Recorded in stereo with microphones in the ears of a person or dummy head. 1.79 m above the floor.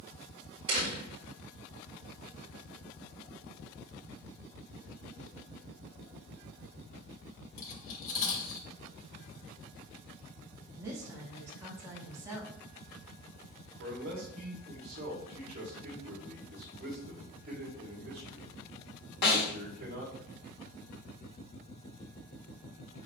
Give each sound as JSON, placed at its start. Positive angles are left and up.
{"t": 0.7, "sound": "a door slam", "side_deg": -30, "distance_m": 3.5}
{"t": 7.6, "sound": "cutlery clinking", "side_deg": 50, "distance_m": 4.0}
{"t": 10.8, "sound": "a woman speaking", "side_deg": -10, "distance_m": 2.0}
{"t": 13.8, "sound": "a man speaking", "side_deg": -50, "distance_m": 2.5}
{"t": 19.2, "sound": "a snare drum", "side_deg": 60, "distance_m": 2.5}